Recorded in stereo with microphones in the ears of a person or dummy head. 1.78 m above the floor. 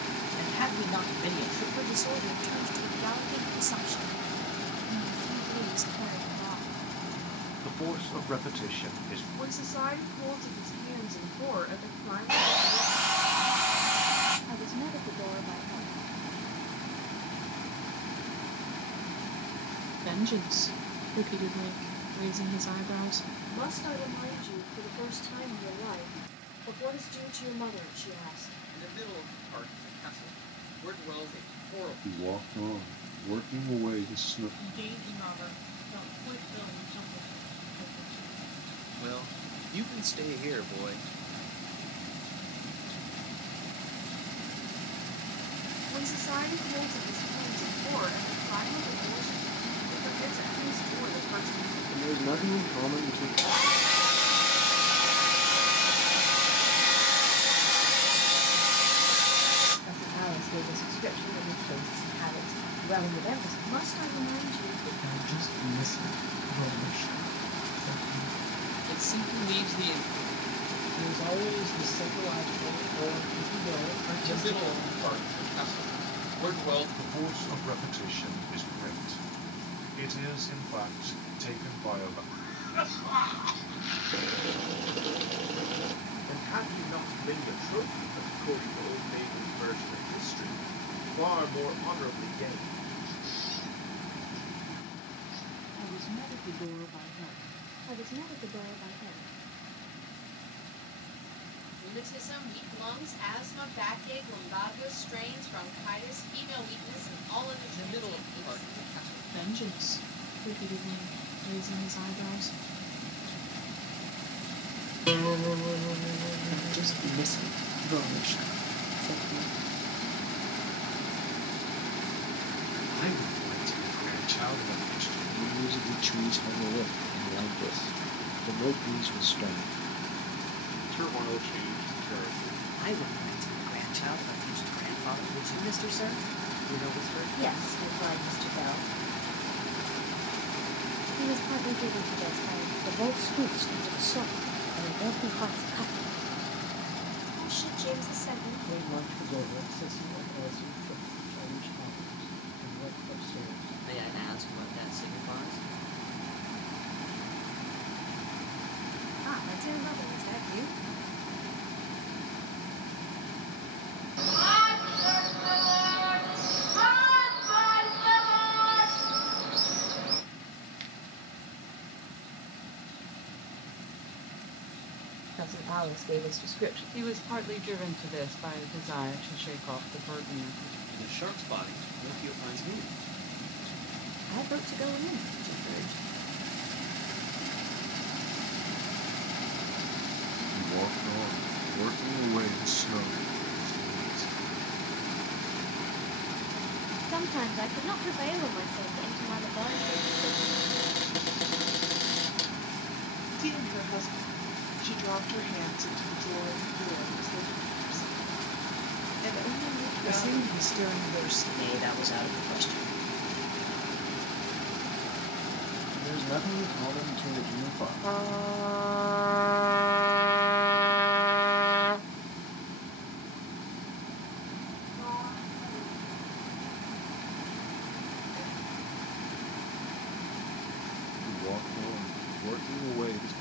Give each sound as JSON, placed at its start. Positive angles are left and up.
{"t": 0.4, "sound": "a man speaking", "side_deg": 25, "distance_m": 1.7}
{"t": 1.8, "sound": "a woman speaking", "side_deg": -85, "distance_m": 0.6}
{"t": 7.6, "sound": "a man speaking", "side_deg": 10, "distance_m": 0.6}
{"t": 9.3, "sound": "a woman speaking", "side_deg": 55, "distance_m": 1.2}
{"t": 12.3, "sound": "sawing", "side_deg": -10, "distance_m": 0.7}
{"t": 14.5, "sound": "a woman speaking", "side_deg": -15, "distance_m": 0.7}
{"t": 20.0, "sound": "a woman speaking", "side_deg": -65, "distance_m": 0.6}
{"t": 23.5, "sound": "a woman speaking", "side_deg": 45, "distance_m": 0.9}
{"t": 28.7, "sound": "a man speaking", "side_deg": 70, "distance_m": 2.0}
{"t": 32.0, "sound": "a man speaking", "side_deg": -40, "distance_m": 0.7}
{"t": 34.6, "sound": "a woman speaking", "side_deg": 35, "distance_m": 2.5}
{"t": 39.0, "sound": "a man speaking", "side_deg": -60, "distance_m": 0.7}
{"t": 45.9, "sound": "a woman speaking", "side_deg": -55, "distance_m": 1.3}
{"t": 51.9, "sound": "a man speaking", "side_deg": 15, "distance_m": 0.7}
{"t": 53.4, "sound": "a hair dryer", "side_deg": 55, "distance_m": 1.4}
{"t": 59.9, "sound": "a woman speaking", "side_deg": 55, "distance_m": 1.1}
{"t": 63.6, "sound": "a woman speaking", "side_deg": 50, "distance_m": 1.3}
{"t": 65.0, "sound": "a woman speaking", "side_deg": 45, "distance_m": 1.0}
{"t": 68.9, "sound": "a man speaking", "side_deg": 60, "distance_m": 0.8}
{"t": 71.0, "sound": "a man speaking", "side_deg": 25, "distance_m": 1.4}
{"t": 74.2, "sound": "a man speaking", "side_deg": 40, "distance_m": 2.0}
{"t": 77.0, "sound": "a man speaking", "side_deg": -65, "distance_m": 1.6}
{"t": 82.3, "sound": "a cough", "side_deg": 65, "distance_m": 0.9}
{"t": 84.1, "sound": "boiling", "side_deg": -45, "distance_m": 0.6}
{"t": 86.3, "sound": "a man speaking", "side_deg": 65, "distance_m": 1.1}
{"t": 93.0, "sound": "a squeak", "side_deg": 65, "distance_m": 1.7}
{"t": 95.8, "sound": "a woman speaking", "side_deg": 20, "distance_m": 1.6}
{"t": 97.9, "sound": "a woman speaking", "side_deg": -25, "distance_m": 0.6}
{"t": 101.8, "sound": "a woman speaking", "side_deg": 70, "distance_m": 2.0}
{"t": 107.7, "sound": "a man speaking", "side_deg": 50, "distance_m": 0.9}
{"t": 109.3, "sound": "a woman speaking", "side_deg": 60, "distance_m": 1.5}
{"t": 115.1, "sound": "a guitar", "side_deg": -5, "distance_m": 1.0}
{"t": 116.5, "sound": "a woman speaking", "side_deg": -50, "distance_m": 0.9}
{"t": 122.9, "sound": "a man speaking", "side_deg": 60, "distance_m": 1.9}
{"t": 125.3, "sound": "a man speaking", "side_deg": 35, "distance_m": 0.8}
{"t": 130.8, "sound": "a man speaking", "side_deg": 35, "distance_m": 1.5}
{"t": 132.8, "sound": "a man speaking", "side_deg": 45, "distance_m": 0.6}
{"t": 137.4, "sound": "a woman speaking", "side_deg": 55, "distance_m": 2.0}
{"t": 141.2, "sound": "a woman speaking", "side_deg": -30, "distance_m": 0.5}
{"t": 142.8, "sound": "a woman speaking", "side_deg": -20, "distance_m": 0.8}
{"t": 147.4, "sound": "a woman speaking", "side_deg": 75, "distance_m": 1.0}
{"t": 148.7, "sound": "a man speaking", "side_deg": 55, "distance_m": 0.6}
{"t": 153.8, "sound": "a man speaking", "side_deg": 75, "distance_m": 1.3}
{"t": 159.2, "sound": "a woman speaking", "side_deg": -65, "distance_m": 1.0}
{"t": 164.2, "sound": "a shout", "side_deg": -65, "distance_m": 1.5}
{"t": 170.8, "sound": "a finger snap", "side_deg": -45, "distance_m": 0.7}
{"t": 175.4, "sound": "a woman speaking", "side_deg": -65, "distance_m": 1.0}
{"t": 176.9, "sound": "a woman speaking", "side_deg": 0, "distance_m": 0.8}
{"t": 180.9, "sound": "a man speaking", "side_deg": -55, "distance_m": 0.9}
{"t": 184.3, "sound": "a woman speaking", "side_deg": -70, "distance_m": 0.5}
{"t": 190.5, "sound": "a man speaking", "side_deg": -60, "distance_m": 0.8}
{"t": 197.1, "sound": "a woman speaking", "side_deg": -5, "distance_m": 0.7}
{"t": 199.6, "sound": "a cupboard door", "side_deg": 60, "distance_m": 1.1}
{"t": 203.4, "sound": "a woman speaking", "side_deg": 35, "distance_m": 1.3}
{"t": 210.1, "sound": "a woman speaking", "side_deg": -80, "distance_m": 0.9}
{"t": 211.6, "sound": "a man speaking", "side_deg": 65, "distance_m": 1.2}
{"t": 215.9, "sound": "a man speaking", "side_deg": 20, "distance_m": 1.6}
{"t": 218.0, "sound": "a trumpet", "side_deg": 15, "distance_m": 0.5}
{"t": 225.0, "sound": "a sliding door", "side_deg": 20, "distance_m": 1.1}
{"t": 231.3, "sound": "a man speaking", "side_deg": 30, "distance_m": 0.7}